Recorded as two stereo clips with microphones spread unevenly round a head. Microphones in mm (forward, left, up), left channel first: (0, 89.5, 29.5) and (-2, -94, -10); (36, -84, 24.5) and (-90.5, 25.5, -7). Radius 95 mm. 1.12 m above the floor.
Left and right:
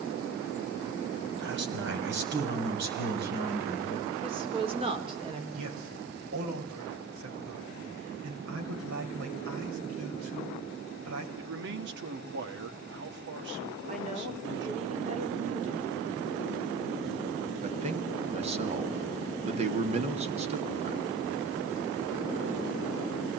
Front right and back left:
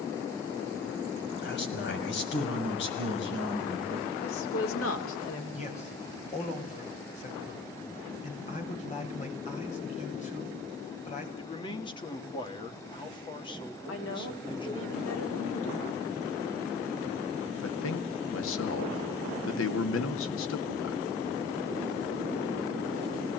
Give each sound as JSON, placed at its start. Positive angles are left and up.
{"t": 1.4, "sound": "a man speaking", "azimuth_deg": -60, "distance_m": 6.0}
{"t": 4.2, "sound": "a woman speaking", "azimuth_deg": -30, "distance_m": 3.5}
{"t": 5.5, "sound": "a man speaking", "azimuth_deg": -90, "distance_m": 6.5}
{"t": 11.4, "sound": "a man speaking", "azimuth_deg": -105, "distance_m": 3.0}
{"t": 13.9, "sound": "a woman speaking", "azimuth_deg": -35, "distance_m": 4.0}
{"t": 17.6, "sound": "a man speaking", "azimuth_deg": -35, "distance_m": 2.0}